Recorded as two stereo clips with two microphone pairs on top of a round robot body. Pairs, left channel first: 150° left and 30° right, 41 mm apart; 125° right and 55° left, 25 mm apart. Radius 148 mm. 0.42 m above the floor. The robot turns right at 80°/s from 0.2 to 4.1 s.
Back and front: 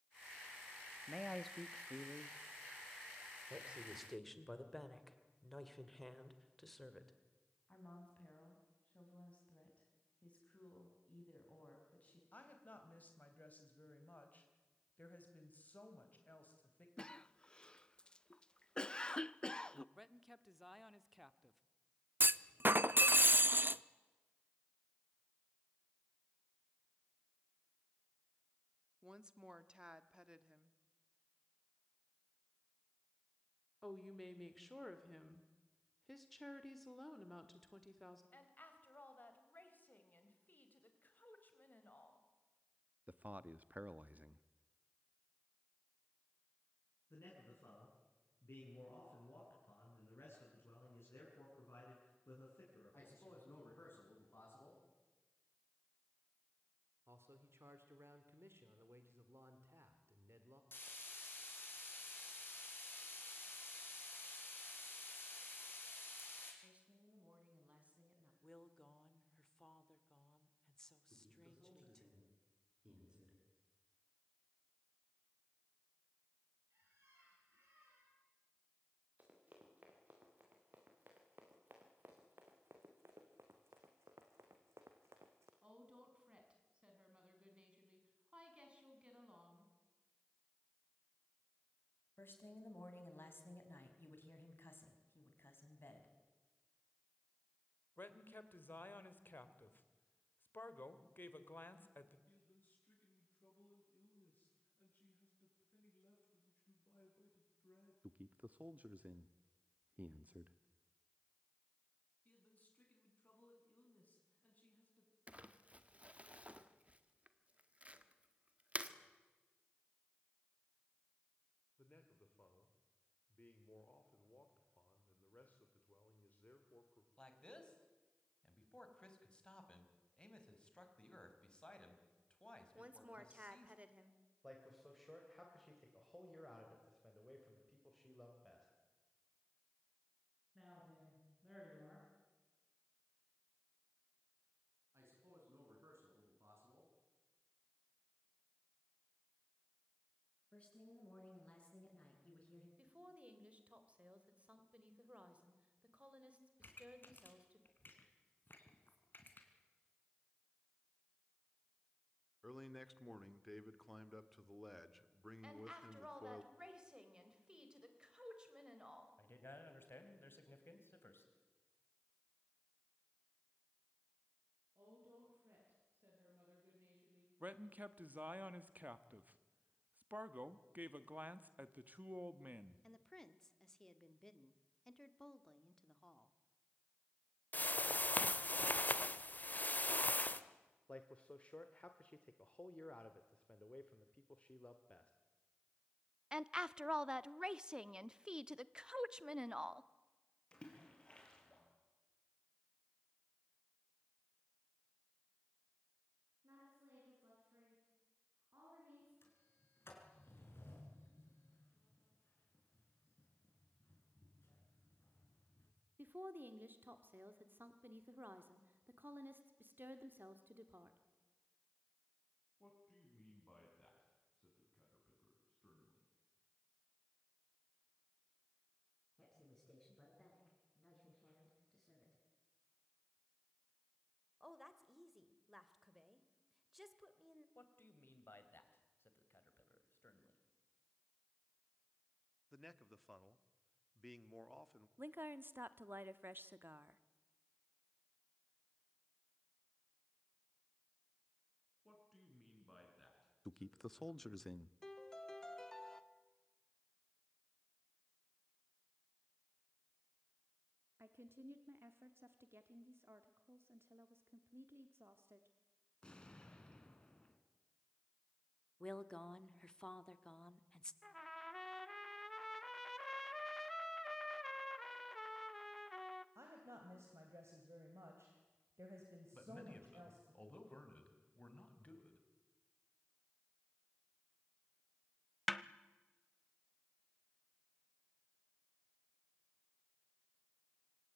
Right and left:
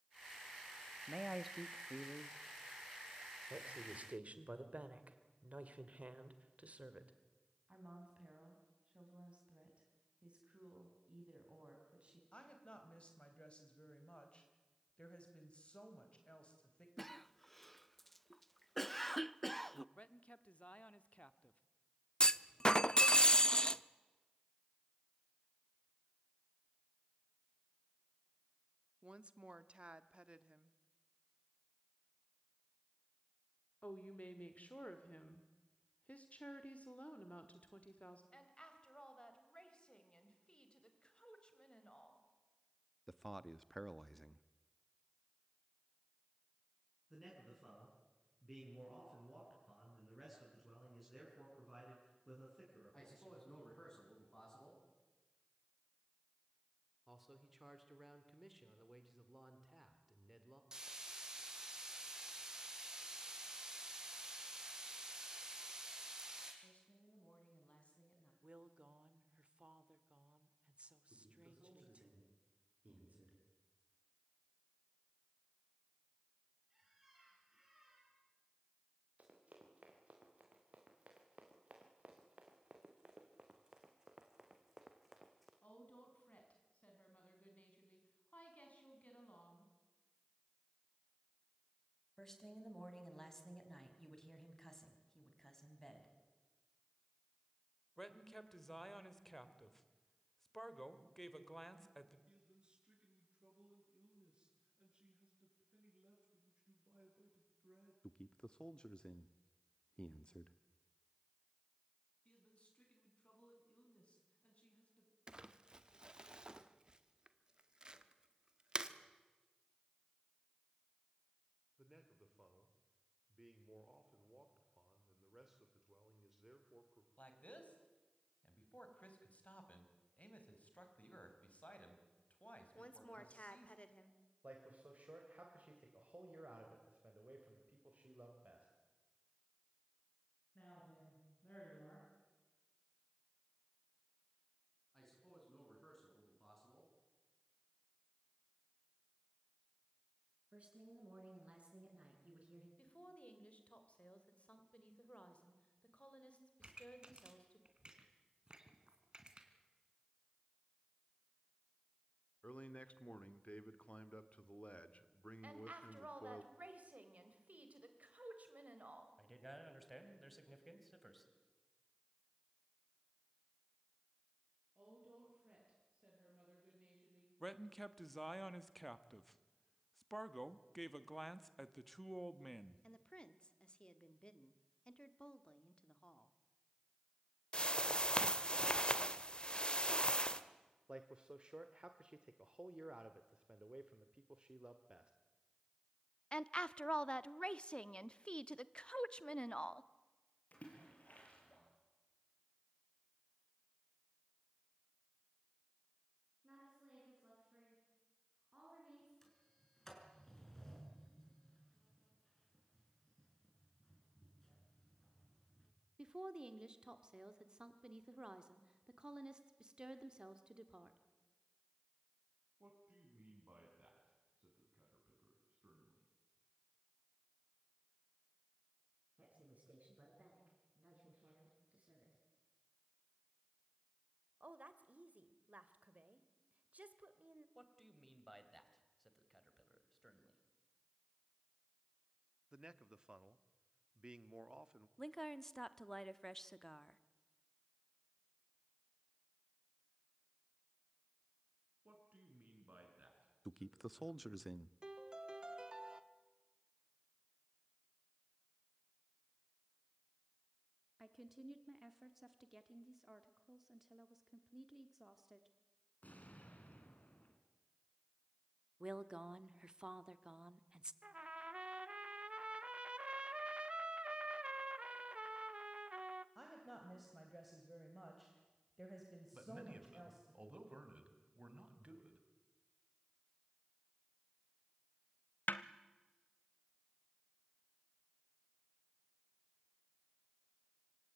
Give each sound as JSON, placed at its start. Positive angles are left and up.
{"t": 1.1, "sound": "a man speaking", "azimuth_deg": 110, "distance_m": 1.1}
{"t": 3.5, "sound": "a woman speaking", "azimuth_deg": 25, "distance_m": 2.5}
{"t": 7.7, "sound": "a woman speaking", "azimuth_deg": 95, "distance_m": 4.5}
{"t": 12.3, "sound": "a woman speaking", "azimuth_deg": -170, "distance_m": 3.5}
{"t": 17.0, "sound": "a cough", "azimuth_deg": 155, "distance_m": 0.9}
{"t": 19.9, "sound": "a man speaking", "azimuth_deg": -125, "distance_m": 1.3}
{"t": 22.2, "sound": "a clunk", "azimuth_deg": -70, "distance_m": 0.6}
{"t": 29.0, "sound": "a woman speaking", "azimuth_deg": 50, "distance_m": 1.3}
{"t": 33.8, "sound": "a woman speaking", "azimuth_deg": -135, "distance_m": 1.7}
{"t": 38.3, "sound": "a woman speaking", "azimuth_deg": -175, "distance_m": 4.0}
{"t": 43.1, "sound": "a man speaking", "azimuth_deg": -50, "distance_m": 0.9}
{"t": 47.1, "sound": "a man speaking", "azimuth_deg": 140, "distance_m": 6.5}
{"t": 52.9, "sound": "a man speaking", "azimuth_deg": 175, "distance_m": 6.5}
{"t": 57.1, "sound": "a man speaking", "azimuth_deg": -25, "distance_m": 2.5}
{"t": 60.7, "sound": "frying", "azimuth_deg": 120, "distance_m": 5.5}
{"t": 66.6, "sound": "a woman speaking", "azimuth_deg": -85, "distance_m": 5.0}
{"t": 68.4, "sound": "a woman speaking", "azimuth_deg": 85, "distance_m": 2.0}
{"t": 71.1, "sound": "a man speaking", "azimuth_deg": 40, "distance_m": 9.0}
{"t": 76.7, "sound": "a squeak", "azimuth_deg": -20, "distance_m": 6.0}
{"t": 79.2, "sound": "running footsteps", "azimuth_deg": 20, "distance_m": 5.0}
{"t": 85.6, "sound": "a woman speaking", "azimuth_deg": -95, "distance_m": 5.5}
{"t": 92.2, "sound": "a woman speaking", "azimuth_deg": 165, "distance_m": 5.0}
{"t": 98.0, "sound": "a man speaking", "azimuth_deg": 160, "distance_m": 2.5}
{"t": 102.3, "sound": "a man speaking", "azimuth_deg": 110, "distance_m": 7.5}
{"t": 108.0, "sound": "a man speaking", "azimuth_deg": -85, "distance_m": 1.0}
{"t": 112.2, "sound": "a man speaking", "azimuth_deg": -165, "distance_m": 7.0}
{"t": 115.3, "sound": "crumpling", "azimuth_deg": 30, "distance_m": 1.7}
{"t": 121.8, "sound": "a man speaking", "azimuth_deg": 130, "distance_m": 2.5}
{"t": 127.2, "sound": "a man speaking", "azimuth_deg": -150, "distance_m": 4.0}
{"t": 132.8, "sound": "a woman speaking", "azimuth_deg": -95, "distance_m": 2.5}
{"t": 134.4, "sound": "a man speaking", "azimuth_deg": 65, "distance_m": 3.5}
{"t": 140.6, "sound": "a man speaking", "azimuth_deg": -115, "distance_m": 8.0}
{"t": 144.9, "sound": "a man speaking", "azimuth_deg": -45, "distance_m": 7.0}
{"t": 150.5, "sound": "a woman speaking", "azimuth_deg": 90, "distance_m": 7.5}
{"t": 152.8, "sound": "a woman speaking", "azimuth_deg": -90, "distance_m": 3.0}
{"t": 156.6, "sound": "a pop", "azimuth_deg": 110, "distance_m": 3.0}
{"t": 162.4, "sound": "a man speaking", "azimuth_deg": -135, "distance_m": 1.8}
{"t": 165.4, "sound": "a woman speaking", "azimuth_deg": 45, "distance_m": 3.5}
{"t": 169.2, "sound": "a man speaking", "azimuth_deg": 150, "distance_m": 3.5}
{"t": 174.8, "sound": "a woman speaking", "azimuth_deg": 0, "distance_m": 9.5}
{"t": 177.4, "sound": "a man speaking", "azimuth_deg": -45, "distance_m": 1.4}
{"t": 182.8, "sound": "a woman speaking", "azimuth_deg": -155, "distance_m": 1.8}
{"t": 187.5, "sound": "a whoosh", "azimuth_deg": -175, "distance_m": 1.4}
{"t": 190.9, "sound": "a man speaking", "azimuth_deg": 105, "distance_m": 1.5}
{"t": 196.3, "sound": "a woman speaking", "azimuth_deg": -110, "distance_m": 0.9}
{"t": 200.5, "sound": "a splash", "azimuth_deg": -145, "distance_m": 5.5}
{"t": 206.4, "sound": "a woman speaking", "azimuth_deg": -10, "distance_m": 8.0}
{"t": 209.2, "sound": "a sliding door", "azimuth_deg": 165, "distance_m": 5.5}
{"t": 216.0, "sound": "a woman speaking", "azimuth_deg": 10, "distance_m": 1.6}
{"t": 222.6, "sound": "a man speaking", "azimuth_deg": 80, "distance_m": 5.0}
{"t": 229.2, "sound": "a woman speaking", "azimuth_deg": 70, "distance_m": 6.5}
{"t": 234.4, "sound": "a woman speaking", "azimuth_deg": 60, "distance_m": 2.0}
{"t": 237.6, "sound": "a man speaking", "azimuth_deg": 150, "distance_m": 3.5}
{"t": 242.5, "sound": "a man speaking", "azimuth_deg": 85, "distance_m": 1.2}
{"t": 245.0, "sound": "a woman speaking", "azimuth_deg": -55, "distance_m": 1.0}
{"t": 251.8, "sound": "a man speaking", "azimuth_deg": 60, "distance_m": 5.5}
{"t": 253.4, "sound": "a man speaking", "azimuth_deg": 140, "distance_m": 0.7}
{"t": 254.8, "sound": "a piano", "azimuth_deg": 95, "distance_m": 1.6}
{"t": 261.0, "sound": "a woman speaking", "azimuth_deg": -20, "distance_m": 1.2}
{"t": 266.0, "sound": "an explosion", "azimuth_deg": -145, "distance_m": 2.5}
{"t": 268.8, "sound": "a woman speaking", "azimuth_deg": 100, "distance_m": 1.4}
{"t": 271.0, "sound": "a trumpet", "azimuth_deg": 80, "distance_m": 1.0}
{"t": 276.4, "sound": "a woman speaking", "azimuth_deg": -30, "distance_m": 3.0}
{"t": 279.3, "sound": "a man speaking", "azimuth_deg": 95, "distance_m": 3.5}
{"t": 285.5, "sound": "a snare drum", "azimuth_deg": -120, "distance_m": 0.7}